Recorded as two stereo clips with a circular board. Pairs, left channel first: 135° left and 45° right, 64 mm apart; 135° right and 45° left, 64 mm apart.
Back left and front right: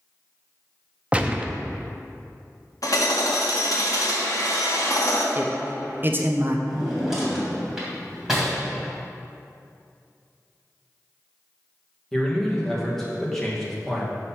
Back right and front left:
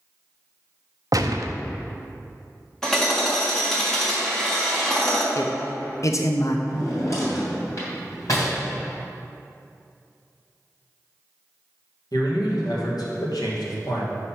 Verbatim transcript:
It, it's in my... He renewed his efforts but changed his plan.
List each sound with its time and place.
1.1 s a gunshot: 25° left, 0.5 m
2.8 s hammering: 145° left, 1.4 m
5.3 s a man speaking: 100° right, 0.6 m
6.7 s a drawer: 130° right, 2.5 m
12.1 s a man speaking: 140° right, 1.8 m